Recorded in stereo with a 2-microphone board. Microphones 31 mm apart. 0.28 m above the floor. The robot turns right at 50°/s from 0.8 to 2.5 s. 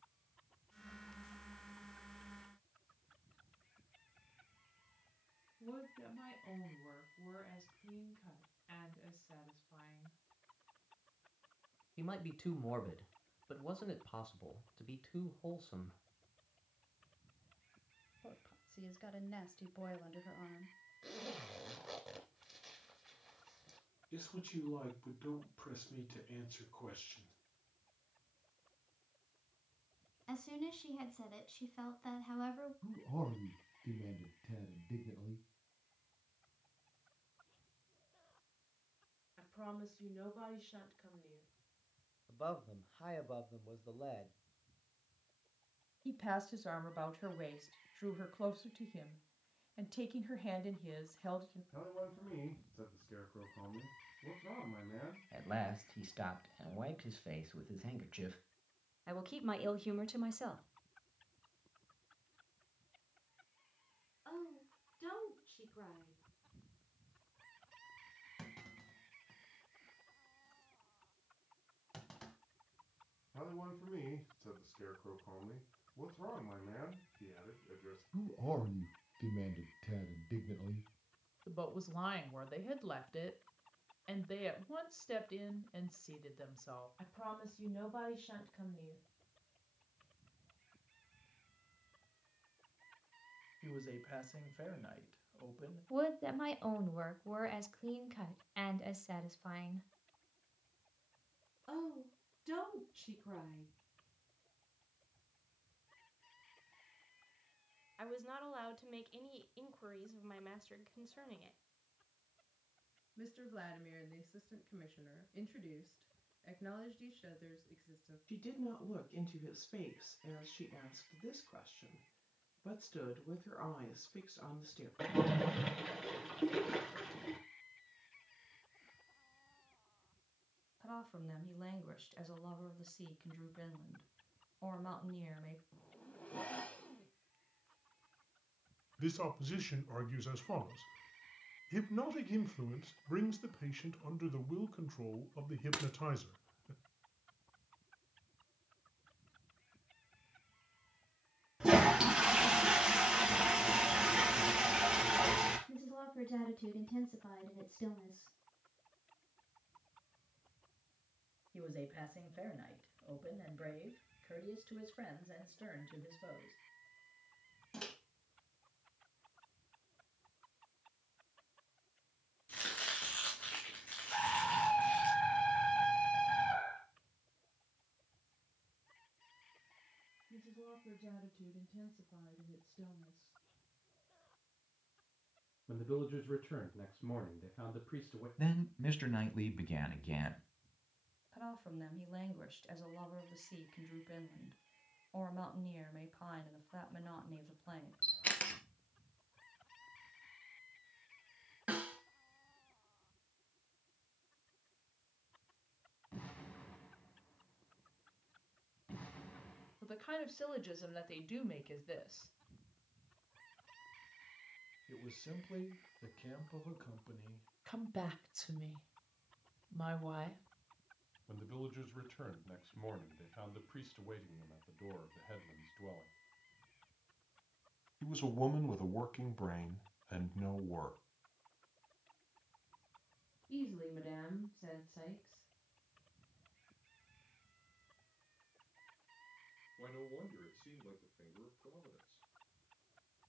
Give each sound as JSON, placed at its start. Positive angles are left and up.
{"t": 5.6, "sound": "a woman speaking", "side_deg": 50, "distance_m": 5.0}
{"t": 12.0, "sound": "a man speaking", "side_deg": 30, "distance_m": 1.0}
{"t": 18.2, "sound": "a woman speaking", "side_deg": 40, "distance_m": 1.5}
{"t": 21.0, "sound": "a zipper", "side_deg": 0, "distance_m": 2.5}
{"t": 24.1, "sound": "a man speaking", "side_deg": 70, "distance_m": 5.5}
{"t": 30.3, "sound": "a woman speaking", "side_deg": 25, "distance_m": 2.5}
{"t": 32.8, "sound": "a man speaking", "side_deg": 20, "distance_m": 1.9}
{"t": 39.4, "sound": "a woman speaking", "side_deg": -5, "distance_m": 4.5}
{"t": 42.3, "sound": "a man speaking", "side_deg": 20, "distance_m": 1.0}
{"t": 46.0, "sound": "a woman speaking", "side_deg": -10, "distance_m": 1.9}
{"t": 51.7, "sound": "a man speaking", "side_deg": 60, "distance_m": 3.5}
{"t": 55.3, "sound": "a man speaking", "side_deg": -40, "distance_m": 1.9}
{"t": 59.1, "sound": "a woman speaking", "side_deg": -25, "distance_m": 1.2}
{"t": 64.2, "sound": "a woman speaking", "side_deg": 70, "distance_m": 4.0}
{"t": 68.4, "sound": "a clunk", "side_deg": 15, "distance_m": 2.0}
{"t": 73.3, "sound": "a man speaking", "side_deg": 65, "distance_m": 7.5}
{"t": 78.1, "sound": "a man speaking", "side_deg": 10, "distance_m": 1.1}
{"t": 81.5, "sound": "a woman speaking", "side_deg": 20, "distance_m": 1.0}
{"t": 87.0, "sound": "a woman speaking", "side_deg": 20, "distance_m": 2.0}
{"t": 93.6, "sound": "a man speaking", "side_deg": -30, "distance_m": 1.8}
{"t": 95.9, "sound": "a woman speaking", "side_deg": -15, "distance_m": 1.2}
{"t": 101.7, "sound": "a woman speaking", "side_deg": -10, "distance_m": 4.0}
{"t": 108.0, "sound": "a woman speaking", "side_deg": -15, "distance_m": 1.1}
{"t": 113.2, "sound": "a woman speaking", "side_deg": -10, "distance_m": 4.0}
{"t": 118.3, "sound": "a woman speaking", "side_deg": 65, "distance_m": 4.5}
{"t": 125.0, "sound": "a splash", "side_deg": 0, "distance_m": 3.5}
{"t": 130.8, "sound": "a woman speaking", "side_deg": 15, "distance_m": 2.5}
{"t": 135.7, "sound": "a zipper", "side_deg": 50, "distance_m": 0.9}
{"t": 139.0, "sound": "a man speaking", "side_deg": 0, "distance_m": 1.3}
{"t": 145.7, "sound": "a dropped coin", "side_deg": -35, "distance_m": 1.8}
{"t": 151.6, "sound": "a toilet flushing", "side_deg": -25, "distance_m": 3.0}
{"t": 155.7, "sound": "a woman speaking", "side_deg": 45, "distance_m": 2.5}
{"t": 161.5, "sound": "a man speaking", "side_deg": -50, "distance_m": 4.0}
{"t": 167.7, "sound": "a microwave", "side_deg": 20, "distance_m": 1.5}
{"t": 172.5, "sound": "chopping", "side_deg": 65, "distance_m": 3.5}
{"t": 174.1, "sound": "a scream", "side_deg": 30, "distance_m": 1.6}
{"t": 180.3, "sound": "a woman speaking", "side_deg": 55, "distance_m": 6.5}
{"t": 185.7, "sound": "a man speaking", "side_deg": 70, "distance_m": 3.0}
{"t": 188.4, "sound": "a man speaking", "side_deg": 45, "distance_m": 1.5}
{"t": 191.3, "sound": "a woman speaking", "side_deg": 5, "distance_m": 2.0}
{"t": 198.0, "sound": "a camera shutter", "side_deg": 60, "distance_m": 2.0}
{"t": 201.7, "sound": "a snare drum", "side_deg": -50, "distance_m": 4.0}
{"t": 206.1, "sound": "an explosion", "side_deg": 55, "distance_m": 2.5}
{"t": 209.8, "sound": "a woman speaking", "side_deg": 20, "distance_m": 1.4}
{"t": 214.9, "sound": "a man speaking", "side_deg": 35, "distance_m": 1.6}
{"t": 217.7, "sound": "a woman speaking", "side_deg": -25, "distance_m": 1.3}
{"t": 221.3, "sound": "a man speaking", "side_deg": 10, "distance_m": 1.9}
{"t": 228.0, "sound": "a man speaking", "side_deg": 50, "distance_m": 1.5}
{"t": 233.5, "sound": "a woman speaking", "side_deg": 55, "distance_m": 2.5}
{"t": 239.8, "sound": "a man speaking", "side_deg": 70, "distance_m": 4.5}